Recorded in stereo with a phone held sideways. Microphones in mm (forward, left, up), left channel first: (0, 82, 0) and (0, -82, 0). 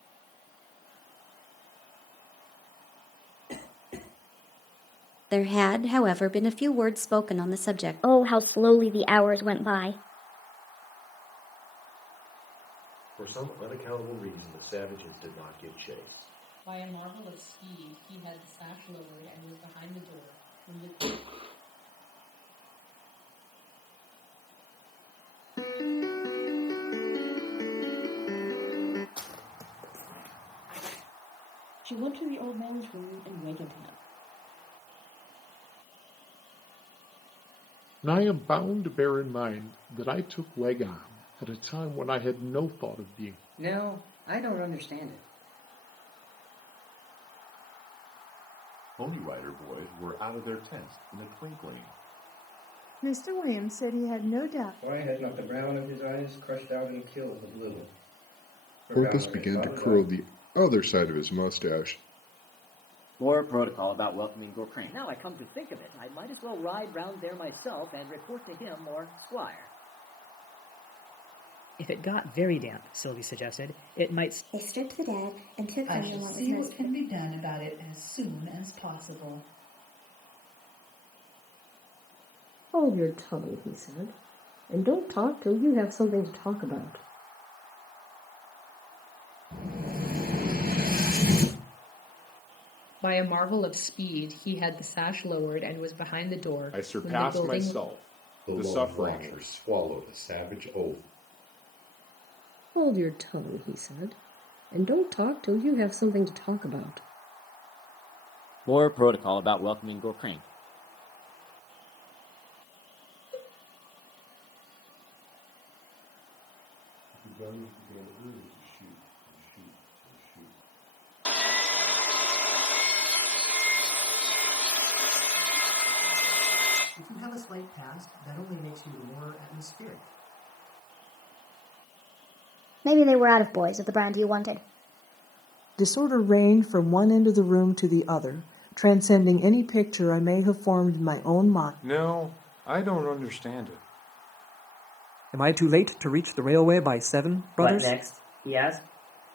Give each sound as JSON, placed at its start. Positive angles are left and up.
{"t": 3.5, "sound": "a cough", "side_deg": -45, "distance_m": 4.0}
{"t": 5.3, "sound": "a woman speaking", "side_deg": 0, "distance_m": 1.2}
{"t": 8.0, "sound": "a woman speaking", "side_deg": 5, "distance_m": 0.5}
{"t": 13.2, "sound": "a man speaking", "side_deg": 10, "distance_m": 5.0}
{"t": 16.6, "sound": "a woman speaking", "side_deg": -30, "distance_m": 7.0}
{"t": 21.0, "sound": "a gunshot", "side_deg": -35, "distance_m": 1.4}
{"t": 25.6, "sound": "a piano", "side_deg": 25, "distance_m": 0.9}
{"t": 29.2, "sound": "footsteps", "side_deg": -30, "distance_m": 2.5}
{"t": 31.9, "sound": "a woman speaking", "side_deg": -40, "distance_m": 2.5}
{"t": 38.0, "sound": "a man speaking", "side_deg": 5, "distance_m": 0.9}
{"t": 43.6, "sound": "a man speaking", "side_deg": -80, "distance_m": 2.0}
{"t": 49.0, "sound": "a man speaking", "side_deg": -25, "distance_m": 2.0}
{"t": 53.0, "sound": "a woman speaking", "side_deg": 20, "distance_m": 1.4}
{"t": 54.8, "sound": "a man speaking", "side_deg": -85, "distance_m": 5.5}
{"t": 59.0, "sound": "a man speaking", "side_deg": 65, "distance_m": 1.1}
{"t": 63.2, "sound": "a man speaking", "side_deg": 25, "distance_m": 1.9}
{"t": 64.8, "sound": "a man speaking", "side_deg": 10, "distance_m": 1.9}
{"t": 71.8, "sound": "a man speaking", "side_deg": 60, "distance_m": 0.7}
{"t": 74.5, "sound": "a woman speaking", "side_deg": -65, "distance_m": 2.5}
{"t": 75.9, "sound": "a woman speaking", "side_deg": -55, "distance_m": 6.5}
{"t": 82.7, "sound": "a woman speaking", "side_deg": -15, "distance_m": 1.5}
{"t": 89.5, "sound": "an explosion", "side_deg": -65, "distance_m": 5.5}
{"t": 93.0, "sound": "a woman speaking", "side_deg": 60, "distance_m": 1.5}
{"t": 96.7, "sound": "a man speaking", "side_deg": 0, "distance_m": 1.3}
{"t": 98.5, "sound": "a man speaking", "side_deg": -65, "distance_m": 3.5}
{"t": 102.8, "sound": "a woman speaking", "side_deg": -80, "distance_m": 0.7}
{"t": 108.7, "sound": "a man speaking", "side_deg": 30, "distance_m": 0.6}
{"t": 113.3, "sound": "a cowbell", "side_deg": 35, "distance_m": 1.5}
{"t": 117.1, "sound": "a man speaking", "side_deg": -40, "distance_m": 7.5}
{"t": 121.2, "sound": "sawing", "side_deg": 5, "distance_m": 3.5}
{"t": 127.0, "sound": "a man speaking", "side_deg": 20, "distance_m": 5.0}
{"t": 132.8, "sound": "a woman speaking", "side_deg": -20, "distance_m": 0.7}
{"t": 135.8, "sound": "a woman speaking", "side_deg": 25, "distance_m": 0.9}
{"t": 141.8, "sound": "a man speaking", "side_deg": 0, "distance_m": 1.6}
{"t": 145.3, "sound": "a man speaking", "side_deg": -15, "distance_m": 0.5}
{"t": 147.6, "sound": "a man speaking", "side_deg": -15, "distance_m": 3.0}